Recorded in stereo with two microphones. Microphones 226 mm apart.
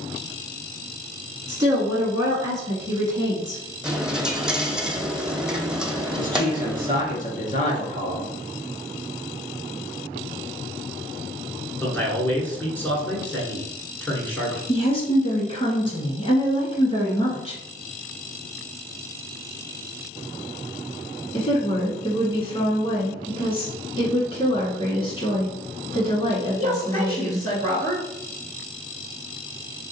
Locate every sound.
1.5 s a woman speaking: 15° right (ahead or behind), 1.2 m
3.8 s a dropped coin: 5° right (ahead or behind), 0.6 m
6.2 s a man speaking: 35° left (ahead or behind), 1.4 m
11.8 s a man speaking: 10° left (ahead or behind), 1.3 m
14.7 s a woman speaking: 25° left (ahead or behind), 1.4 m
21.3 s a woman speaking: 25° left (ahead or behind), 1.4 m
26.6 s a woman speaking: 15° left (ahead or behind), 1.5 m